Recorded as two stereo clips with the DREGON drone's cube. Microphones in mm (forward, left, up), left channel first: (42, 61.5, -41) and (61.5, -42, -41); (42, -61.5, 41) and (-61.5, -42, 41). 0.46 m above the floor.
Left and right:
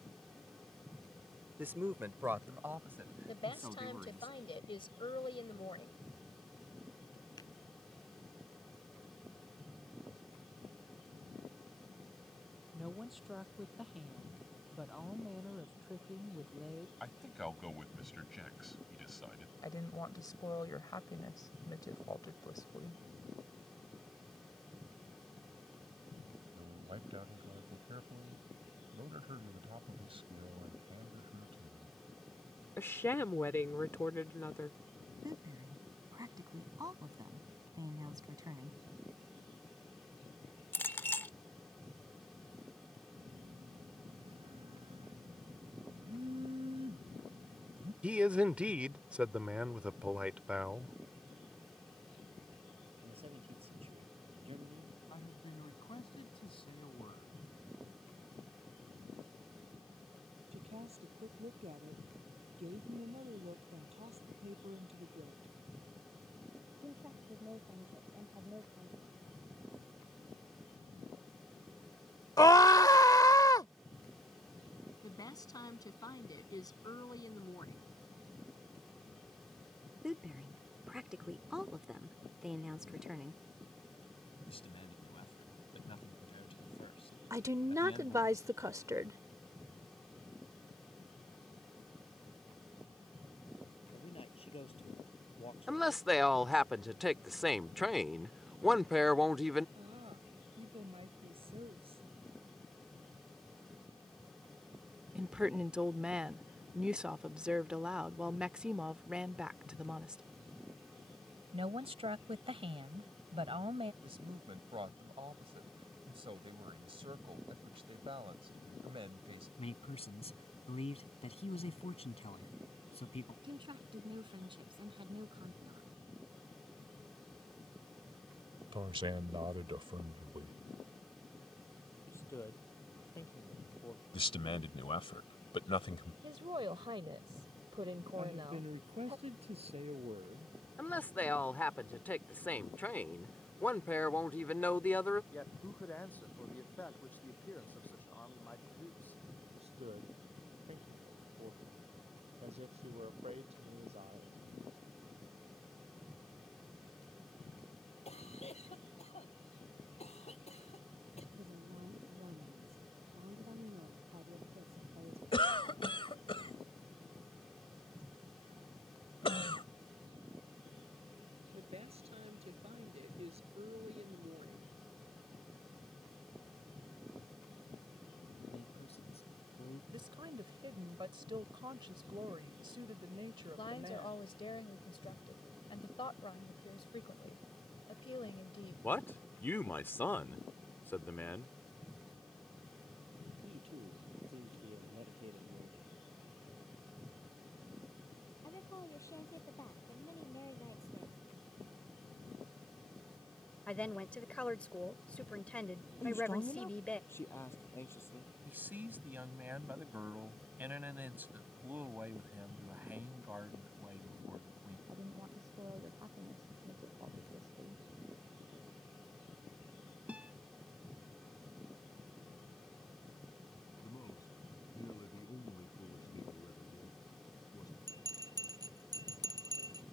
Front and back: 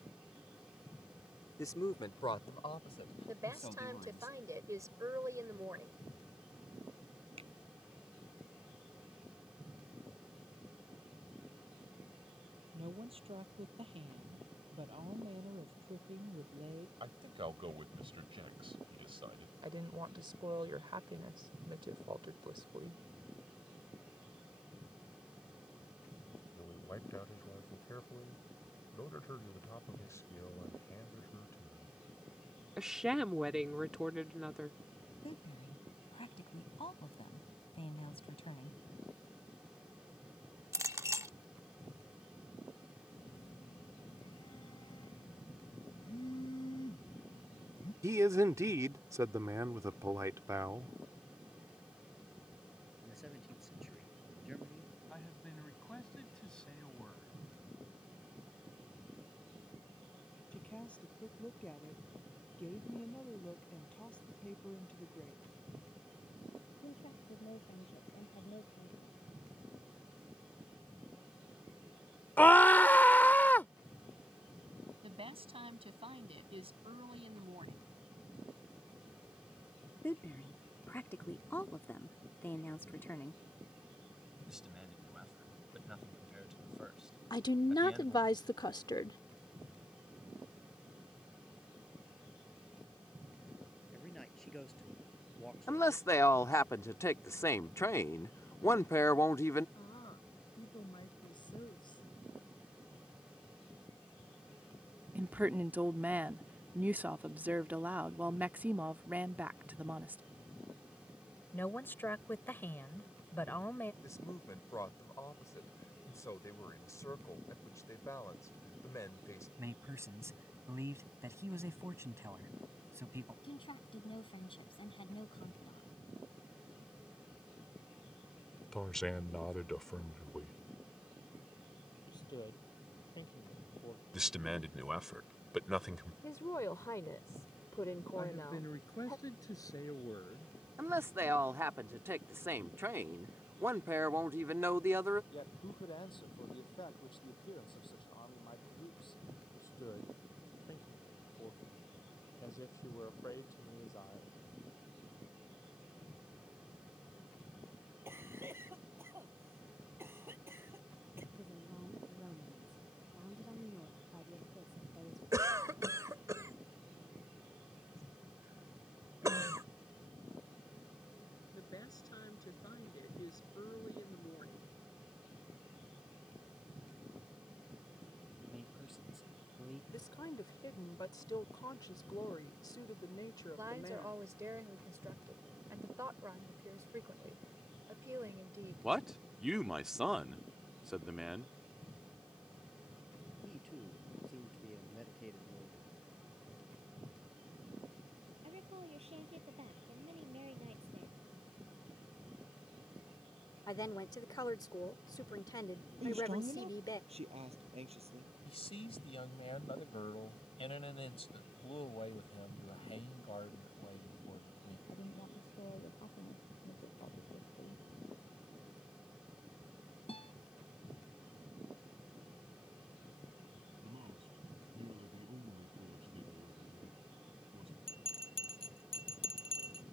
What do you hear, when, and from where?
1.6 s a woman speaking: 30° right; by 4.3 s 10° right
3.3 s a woman speaking: 115° left
7.4 s a finger snap: 150° left
12.7 s a woman speaking: 165° right
17.0 s a man speaking: 170° right
19.6 s a woman speaking: 145° left
26.6 s a man speaking: 70° right
32.8 s a woman speaking: 90° left
35.2 s a woman speaking: 25° right
40.7 s a clink: 145° left
43.1 s a phone buzzing: 50° right
48.0 s a man speaking: 150° right
53.0 s a man speaking: 105° right
55.1 s a man speaking: 70° left
60.5 s a woman speaking: 90° right
66.8 s a woman speaking: 10° right
72.4 s a scream: 55° left
75.0 s a woman speaking: 150° left
80.0 s a woman speaking: 5° right
84.5 s a man speaking: 85° left
87.3 s a woman speaking: 35° right
93.9 s a man speaking: 75° left
95.7 s a woman speaking: 5° left
99.8 s a woman speaking: 50° right
105.2 s a woman speaking: 145° right
111.5 s a woman speaking: 80° right
114.0 s a woman speaking: 65° right
119.6 s a man speaking: 105° left
123.4 s a woman speaking: 40° right
128.7 s a man speaking: 95° right
132.1 s a man speaking: 35° left
134.1 s a man speaking: 85° left
136.2 s a woman speaking: 65° right
138.2 s a man speaking: 65° right
140.8 s a woman speaking: 145° left
145.3 s a man speaking: 25° left
149.5 s a man speaking: 70° right
158.1 s a cough: 100° left
161.3 s a woman speaking: 105° right
165.3 s a cough: 115° left
171.6 s a woman speaking: 60° right
178.5 s a man speaking: 85° left
179.9 s a woman speaking: 55° right
183.6 s a woman speaking: 115° left
188.8 s a man speaking: 95° left
193.4 s a man speaking: 100° right
198.4 s a woman speaking: 160° left
203.7 s a woman speaking: 25° left
206.0 s a man speaking: 170° left
208.4 s a man speaking: 10° right
214.9 s a woman speaking: 20° right
220.1 s a guitar: straight ahead
223.8 s a man speaking: 155° left
227.9 s a bell: 25° right